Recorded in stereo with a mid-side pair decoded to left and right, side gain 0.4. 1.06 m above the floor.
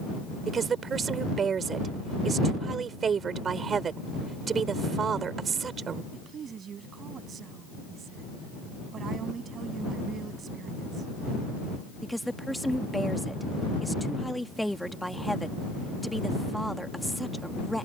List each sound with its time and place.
0.5 s a woman speaking: 55° right
6.1 s a woman speaking: 60° right
12.0 s a woman speaking: straight ahead